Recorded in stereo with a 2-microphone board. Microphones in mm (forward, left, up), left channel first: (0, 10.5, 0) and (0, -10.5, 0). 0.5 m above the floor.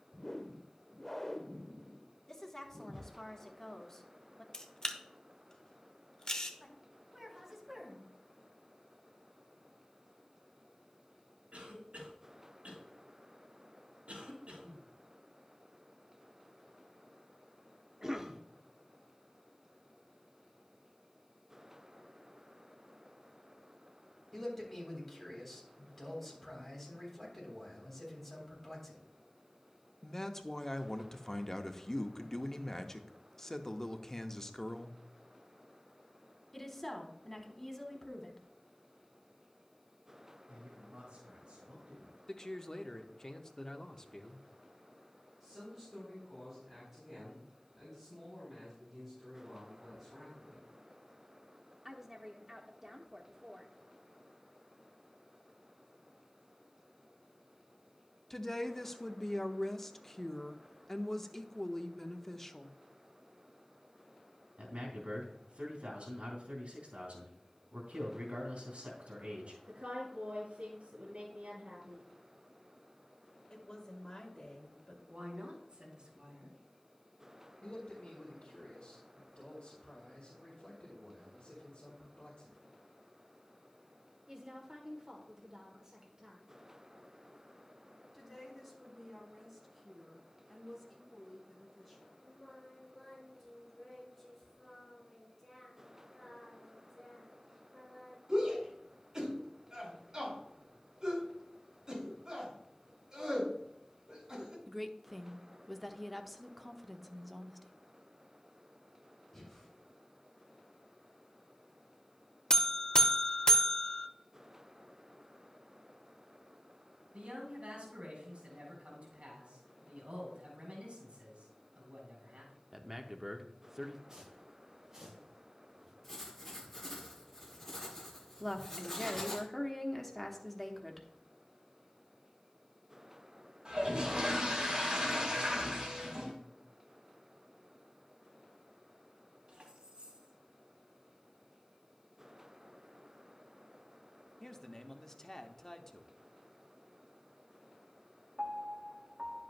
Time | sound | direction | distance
0.1 | a whoosh | 15° left (ahead or behind) | 0.6 m
2.3 | a woman speaking | 20° left (ahead or behind) | 1.2 m
4.5 | a camera shutter | 35° left (ahead or behind) | 0.9 m
6.6 | a woman speaking | 10° right (ahead or behind) | 2.5 m
11.5 | a cough | 75° right (ahead or behind) | 4.5 m
18.0 | a cough | 25° right (ahead or behind) | 1.0 m
24.3 | a man speaking | 10° left (ahead or behind) | 3.5 m
30.0 | a man speaking | 15° left (ahead or behind) | 0.7 m
36.5 | a woman speaking | 10° left (ahead or behind) | 1.3 m
40.5 | a woman speaking | 65° right (ahead or behind) | 2.5 m
42.3 | a man speaking | 25° left (ahead or behind) | 0.7 m
45.4 | a man speaking | 15° right (ahead or behind) | 4 m
51.9 | a woman speaking | 20° right (ahead or behind) | 0.9 m
58.3 | a woman speaking | 15° left (ahead or behind) | 0.7 m
64.6 | a man speaking | 80° right | 3.5 m
69.7 | a woman speaking | 80° right | 4 m
73.5 | a woman speaking | 45° left (ahead or behind) | 2.5 m
75.1 | a woman speaking | 45° right (ahead or behind) | 3.5 m
77.6 | a man speaking | 55° left (ahead or behind) | 2.5 m
84.3 | a woman speaking | 30° right (ahead or behind) | 1.3 m
88.1 | a woman speaking | centre (ahead or behind) | 3.5 m
92.2 | singing | 10° left (ahead or behind) | 4 m
98.3 | a shout | 30° right (ahead or behind) | 5.5 m
104.7 | a woman speaking | centre (ahead or behind) | 0.7 m
109.3 | breathing | 15° left (ahead or behind) | 3 m
112.5 | a buzzer | 40° left (ahead or behind) | 0.7 m
117.1 | a man speaking | 75° right (ahead or behind) | 3 m
122.7 | a man speaking | 15° right (ahead or behind) | 0.8 m
124.1 | footsteps | 25° right (ahead or behind) | 4.5 m
126.0 | writing | 15° left (ahead or behind) | 5 m
128.4 | a woman speaking | 5° left (ahead or behind) | 0.9 m
133.7 | a toilet flushing | 40° right (ahead or behind) | 4 m
139.5 | keys jangling | 60° right (ahead or behind) | 2.5 m
144.4 | a man speaking | 20° left (ahead or behind) | 0.8 m
148.4 | a piano | 25° right (ahead or behind) | 1.1 m